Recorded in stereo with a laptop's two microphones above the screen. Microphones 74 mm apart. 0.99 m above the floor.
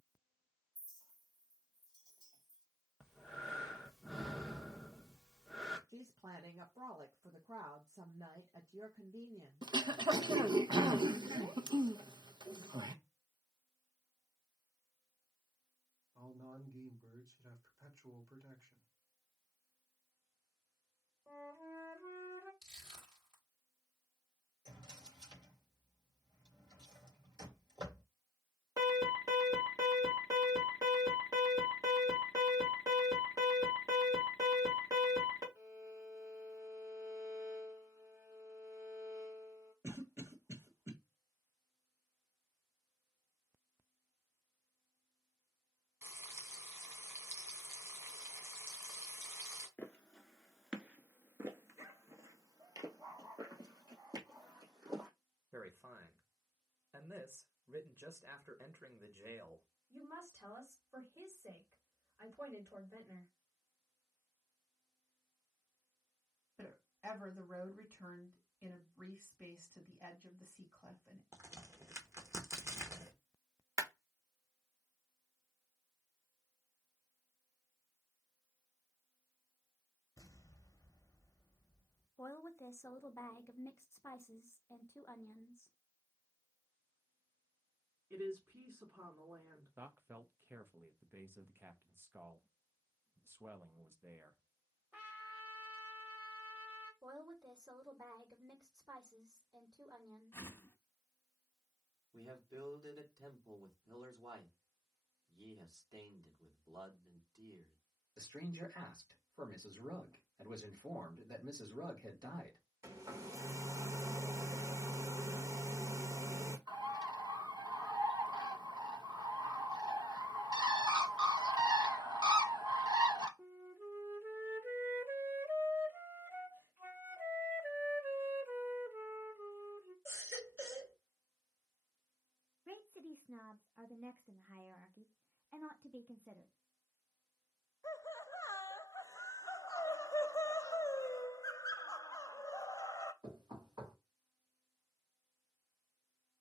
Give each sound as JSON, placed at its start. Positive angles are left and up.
{"t": 0.8, "sound": "a clink", "side_deg": -70, "distance_m": 2.5}
{"t": 3.0, "sound": "breathing", "side_deg": -5, "distance_m": 0.7}
{"t": 5.9, "sound": "a woman speaking", "side_deg": -55, "distance_m": 0.7}
{"t": 9.6, "sound": "throat clearing", "side_deg": -75, "distance_m": 0.5}
{"t": 16.1, "sound": "a man speaking", "side_deg": -55, "distance_m": 1.9}
{"t": 21.3, "sound": "a flute", "side_deg": -25, "distance_m": 1.5}
{"t": 22.6, "sound": "crushing", "side_deg": -85, "distance_m": 3.0}
{"t": 24.6, "sound": "a drawer", "side_deg": -85, "distance_m": 2.5}
{"t": 28.8, "sound": "an alarm", "side_deg": -65, "distance_m": 2.0}
{"t": 35.5, "sound": "a violin", "side_deg": -55, "distance_m": 1.3}
{"t": 39.8, "sound": "a cough", "side_deg": -35, "distance_m": 1.1}
{"t": 46.0, "sound": "frying", "side_deg": -35, "distance_m": 2.0}
{"t": 49.8, "sound": "footsteps", "side_deg": 20, "distance_m": 1.0}
{"t": 55.5, "sound": "a man speaking", "side_deg": -35, "distance_m": 1.3}
{"t": 59.9, "sound": "a woman speaking", "side_deg": -35, "distance_m": 1.6}
{"t": 66.6, "sound": "a woman speaking", "side_deg": -20, "distance_m": 1.7}
{"t": 71.3, "sound": "a crack", "side_deg": -40, "distance_m": 1.2}
{"t": 73.8, "sound": "a clap", "side_deg": -40, "distance_m": 0.8}
{"t": 80.2, "sound": "an explosion", "side_deg": 50, "distance_m": 0.8}
{"t": 82.2, "sound": "a woman speaking", "side_deg": 40, "distance_m": 0.6}
{"t": 88.1, "sound": "a woman speaking", "side_deg": -45, "distance_m": 2.5}
{"t": 89.8, "sound": "a man speaking", "side_deg": -30, "distance_m": 0.6}
{"t": 94.9, "sound": "a trumpet", "side_deg": -25, "distance_m": 1.3}
{"t": 97.0, "sound": "a woman speaking", "side_deg": -65, "distance_m": 3.0}
{"t": 100.3, "sound": "a whoosh", "side_deg": 25, "distance_m": 0.8}
{"t": 102.1, "sound": "a man speaking", "side_deg": -65, "distance_m": 2.0}
{"t": 108.2, "sound": "a man speaking", "side_deg": -60, "distance_m": 1.8}
{"t": 112.8, "sound": "a hair dryer", "side_deg": -45, "distance_m": 0.8}
{"t": 116.7, "sound": "a bird", "side_deg": -65, "distance_m": 0.9}
{"t": 123.4, "sound": "a flute", "side_deg": -25, "distance_m": 0.5}
{"t": 130.1, "sound": "a baby crying", "side_deg": -30, "distance_m": 1.5}
{"t": 132.7, "sound": "a woman speaking", "side_deg": -20, "distance_m": 0.7}
{"t": 137.8, "sound": "laughter", "side_deg": 45, "distance_m": 0.7}
{"t": 143.2, "sound": "knocking", "side_deg": -80, "distance_m": 2.0}